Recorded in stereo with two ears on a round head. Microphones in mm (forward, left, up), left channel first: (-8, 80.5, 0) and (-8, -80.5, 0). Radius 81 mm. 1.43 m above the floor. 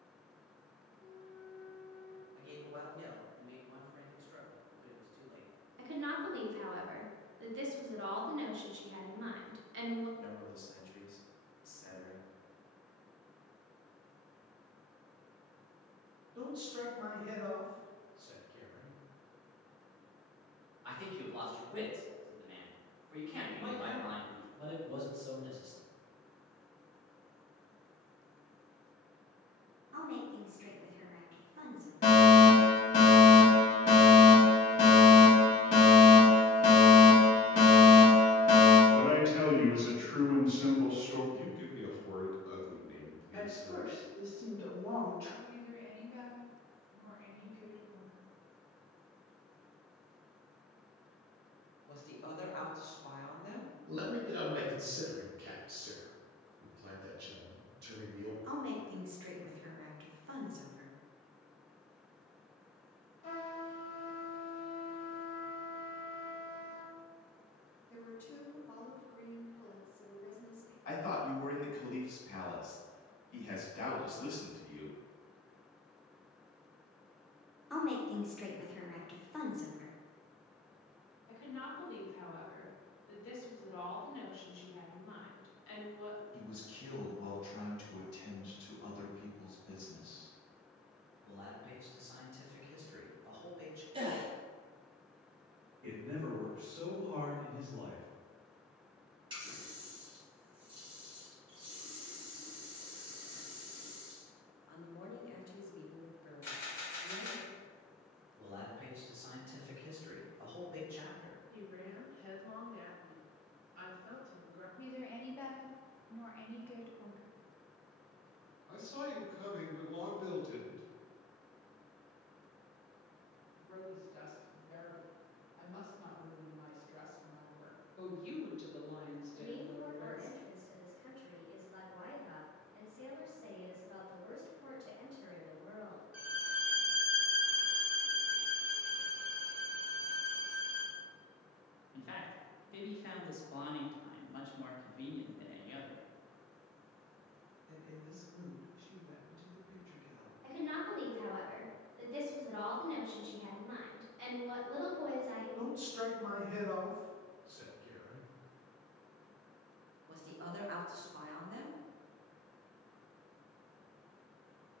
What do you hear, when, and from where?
1.0 s a flute: 65° right (ahead or behind), 1.5 m
2.3 s a man speaking: 70° right (ahead or behind), 1.0 m
5.8 s a woman speaking: 70° right (ahead or behind), 0.6 m
10.2 s a man speaking: 50° left (ahead or behind), 0.7 m
16.4 s a man speaking: 25° right (ahead or behind), 1.3 m
20.8 s a man speaking: 25° right (ahead or behind), 1.6 m
23.5 s a man speaking: 35° right (ahead or behind), 1.9 m
29.9 s a woman speaking: 45° right (ahead or behind), 1.8 m
32.0 s a fire alarm: 45° left (ahead or behind), 1.1 m
38.9 s a man speaking: 75° right (ahead or behind), 1.8 m
41.3 s a man speaking: 70° left (ahead or behind), 1.3 m
43.3 s a woman speaking: 15° left (ahead or behind), 0.9 m
45.5 s a woman speaking: 35° right (ahead or behind), 1.9 m
51.9 s a woman speaking: 60° left (ahead or behind), 0.8 m
53.9 s a man speaking: 60° right (ahead or behind), 0.6 m
58.4 s a woman speaking: 70° right (ahead or behind), 0.7 m
63.2 s a trumpet: 35° left (ahead or behind), 1.0 m
67.9 s a woman speaking: 10° left (ahead or behind), 0.8 m
70.8 s a man speaking: 50° left (ahead or behind), 1.3 m
77.7 s a woman speaking: centre (ahead or behind), 0.7 m
81.3 s a woman speaking: 75° left (ahead or behind), 1.2 m
86.3 s a man speaking: 75° left (ahead or behind), 1.2 m
91.2 s a man speaking: 15° right (ahead or behind), 1.4 m
93.9 s a gasp: 30° right (ahead or behind), 0.5 m
95.8 s a man speaking: 35° right (ahead or behind), 1.7 m
99.3 s a running tap: 25° right (ahead or behind), 0.9 m
104.7 s a woman speaking: 55° left (ahead or behind), 0.7 m
106.4 s a camera shutter: 15° left (ahead or behind), 1.2 m
108.4 s a man speaking: 35° right (ahead or behind), 1.9 m
111.5 s a woman speaking: 50° right (ahead or behind), 1.1 m
114.8 s a woman speaking: 10° left (ahead or behind), 0.6 m
118.7 s a man speaking: 75° left (ahead or behind), 1.1 m
123.6 s a woman speaking: 20° left (ahead or behind), 1.2 m
128.0 s a woman speaking: 40° left (ahead or behind), 1.2 m
129.3 s a woman speaking: 70° right (ahead or behind), 1.6 m
136.1 s a violin: 10° right (ahead or behind), 0.5 m
141.9 s a man speaking: 55° left (ahead or behind), 0.7 m
147.7 s a woman speaking: 25° right (ahead or behind), 1.9 m
150.4 s a woman speaking: 20° right (ahead or behind), 1.5 m
155.6 s a man speaking: 80° right, 1.9 m
160.1 s a woman speaking: 65° right (ahead or behind), 0.6 m